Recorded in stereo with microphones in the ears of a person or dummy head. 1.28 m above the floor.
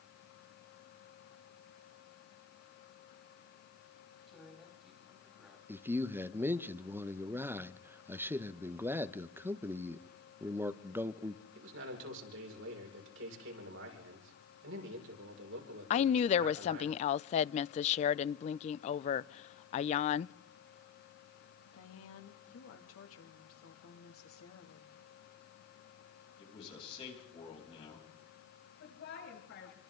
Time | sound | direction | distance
4.3 | a man speaking | centre (ahead or behind) | 9.5 m
5.7 | a man speaking | 15° right (ahead or behind) | 1.0 m
11.6 | a man speaking | 70° right (ahead or behind) | 5.5 m
15.9 | a woman speaking | 35° left (ahead or behind) | 0.5 m
21.7 | a woman speaking | 80° left | 2.5 m
26.4 | a man speaking | 35° left (ahead or behind) | 8.5 m
28.8 | a woman speaking | 70° left (ahead or behind) | 8 m